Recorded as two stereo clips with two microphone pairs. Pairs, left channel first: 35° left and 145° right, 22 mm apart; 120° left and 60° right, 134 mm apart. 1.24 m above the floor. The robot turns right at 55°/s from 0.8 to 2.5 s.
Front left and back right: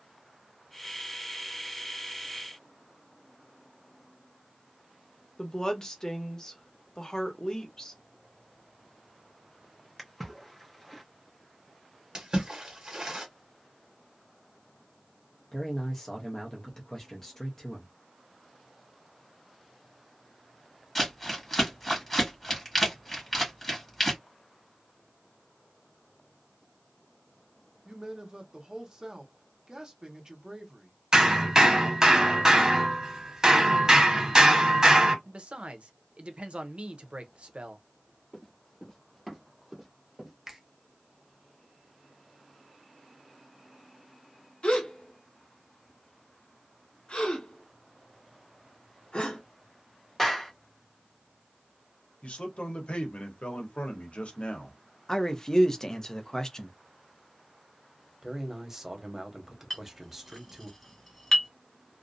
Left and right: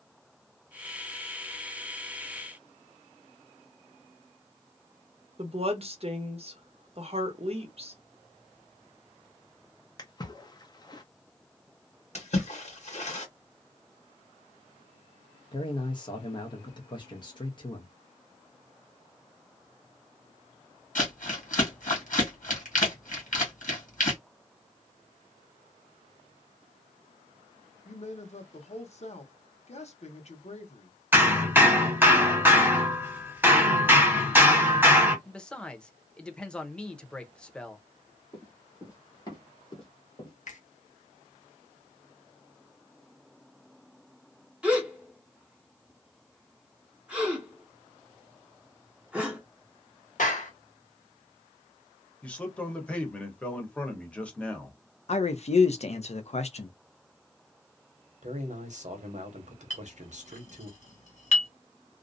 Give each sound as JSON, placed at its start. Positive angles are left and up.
{"t": 5.4, "sound": "a woman speaking", "azimuth_deg": -25, "distance_m": 0.7}
{"t": 10.0, "sound": "a splash", "azimuth_deg": 110, "distance_m": 0.6}
{"t": 12.2, "sound": "a splash", "azimuth_deg": 155, "distance_m": 1.1}
{"t": 15.5, "sound": "a man speaking", "azimuth_deg": 85, "distance_m": 0.6}
{"t": 20.9, "sound": "crumpling", "azimuth_deg": 110, "distance_m": 1.5}
{"t": 27.9, "sound": "a man speaking", "azimuth_deg": 155, "distance_m": 0.8}
{"t": 31.1, "sound": "hammering", "azimuth_deg": -125, "distance_m": 0.9}
{"t": 35.2, "sound": "a man speaking", "azimuth_deg": -155, "distance_m": 0.5}
{"t": 38.3, "sound": "running footsteps", "azimuth_deg": 60, "distance_m": 1.5}
{"t": 40.5, "sound": "a finger snap", "azimuth_deg": 135, "distance_m": 0.6}
{"t": 44.6, "sound": "a gasp", "azimuth_deg": 20, "distance_m": 0.9}
{"t": 50.2, "sound": "a clap", "azimuth_deg": 110, "distance_m": 1.0}
{"t": 52.2, "sound": "a man speaking", "azimuth_deg": 40, "distance_m": 0.9}
{"t": 55.1, "sound": "a man speaking", "azimuth_deg": 90, "distance_m": 0.5}
{"t": 58.2, "sound": "a man speaking", "azimuth_deg": -75, "distance_m": 0.8}
{"t": 59.7, "sound": "a clink", "azimuth_deg": 105, "distance_m": 1.5}